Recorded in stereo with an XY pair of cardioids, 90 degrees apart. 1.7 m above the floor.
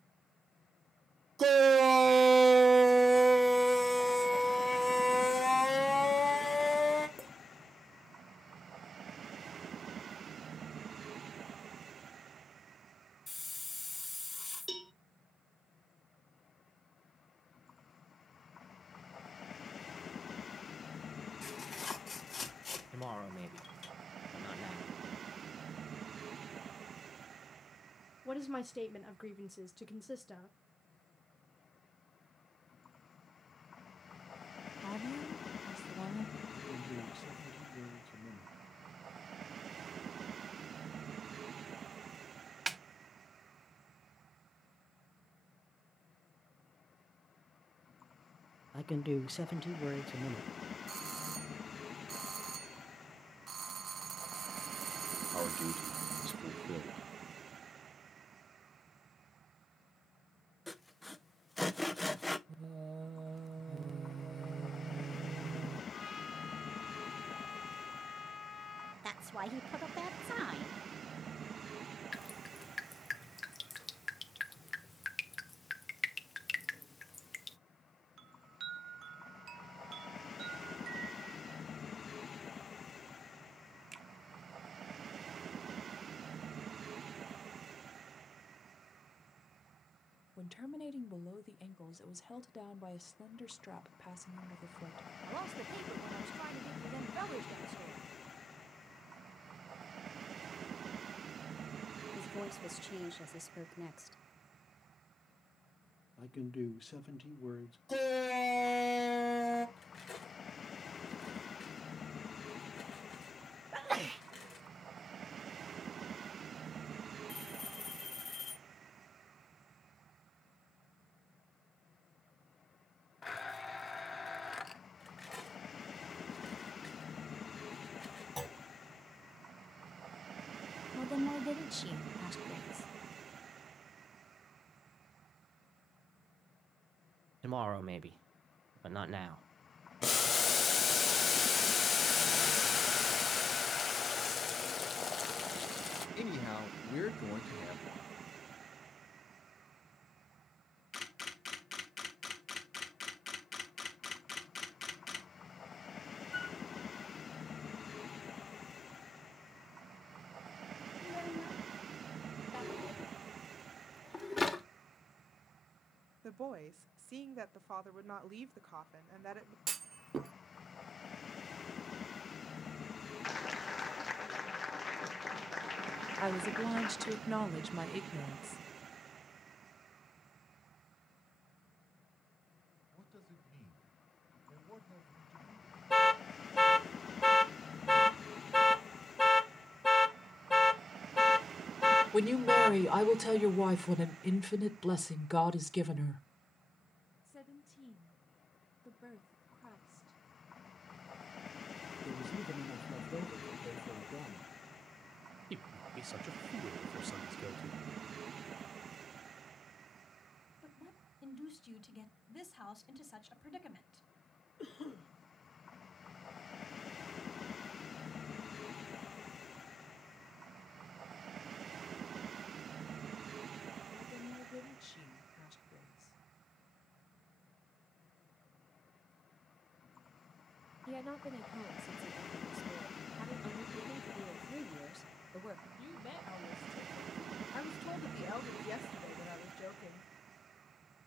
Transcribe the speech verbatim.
Tomorrow, maybe. Not now. What is my statement of grievances to consist of? Have you? Asked the woman. I can do seventy words a minute. Our duty is fulfilled. That's why he put up that sign. When terminating below the ankles, it was held down by a slender strap passing under the foot. I lost the paper when I was trying to get to them fellers downstairs. His voice was changed as he spoke next. I can do seventy words. Then why didn't she? Asked Grace. Tomorrow, maybe. But not now. Anyhow, we're going to have one. The boys, seeing that the father would not leave the coffin and that it... I was obliged to acknowledge my ignorance. What does it mean? And what have we to do? When you marry, I will tell your wife what an infinite blessing God has given her. Seventeen. The birth of Christ. There was even enough left over to pay for a gun. He would be such a fool if her son is guilty. But what induced you to get this house into such a predicament? She asked Grace. He had not been at home since he entered the school, having undertaken for nearly three years the work. You bet I was joking. I was told of the elders yesterday that I was joking.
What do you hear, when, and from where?
1.4 s a shout: 50° right, 1.3 m; by 7.1 s 30° left, 3 m
7.2 s a clink: 20° left, 2 m
13.3 s a hiss: 25° left, 3 m
14.7 s a cowbell: straight ahead, 0.7 m
21.4 s tearing paper: 55° left, 2.5 m
22.9 s a man speaking: 20° left, 1.3 m
28.2 s a woman speaking: 15° left, 1.0 m
34.8 s a woman speaking: 45° left, 0.5 m
36.5 s a man speaking: 50° left, 2.5 m
42.7 s a snare drum: 20° right, 0.7 m
48.7 s a man speaking: 15° left, 0.8 m
50.9 s a doorbell: 55° right, 1.2 m
55.3 s a man speaking: 45° right, 1.3 m
60.7 s sawing: 20° left, 1.1 m
62.5 s singing: 40° right, 0.7 m
65.9 s a trumpet: 65° left, 2 m
69.0 s a woman speaking: 35° right, 0.6 m
72.1 s dripping: 30° left, 1.1 m
78.2 s a chime: 60° right, 0.6 m
83.9 s a finger snap: 30° right, 1.4 m
90.4 s a woman speaking: 35° left, 1.1 m
95.3 s a woman speaking: 65° right, 0.8 m
102.2 s a woman speaking: 10° left, 0.7 m
106.2 s a man speaking: 45° left, 2.5 m
107.9 s a shout: 30° left, 3 m
109.8 s cutlery clinking: 65° left, 3 m
113.7 s a sneeze: 25° right, 0.6 m
117.3 s a bell: 50° left, 1.4 m
123.2 s a blender: 40° left, 1.1 m
125.0 s cutlery clinking: 25° left, 3 m
128.4 s a clunk: straight ahead, 1.7 m
130.9 s a woman speaking: straight ahead, 0.8 m
137.4 s a man speaking: 60° right, 0.8 m
140.0 s boiling: 55° left, 0.9 m
146.2 s a man speaking: 60° left, 0.7 m
150.9 s a camera shutter: 50° left, 2.5 m
156.3 s a flute: 45° left, 1.4 m
161.0 s a child speaking: 35° left, 3 m
162.5 s a drawer: 30° left, 3 m
166.2 s a woman speaking: 60° right, 0.6 m
169.7 s a clunk: 45° right, 0.7 m
173.2 s a clap: 45° left, 1.5 m
176.2 s a woman speaking: 15° right, 0.6 m
182.9 s a man speaking: 30° left, 3 m
185.9 s an alarm: 25° left, 1.6 m
192.1 s a woman speaking: 20° left, 2.5 m
197.2 s a woman speaking: 30° left, 2 m
202.0 s a man speaking: 55° left, 2 m
205.5 s a man speaking: 45° right, 0.9 m
210.6 s a woman speaking: 35° left, 3 m
214.6 s a cough: 65° left, 2 m
223.9 s a woman speaking: 70° left, 1.7 m
230.9 s a woman speaking: 15° left, 1.7 m
235.8 s a woman speaking: 65° left, 2.5 m
237.5 s a woman speaking: 70° left, 2 m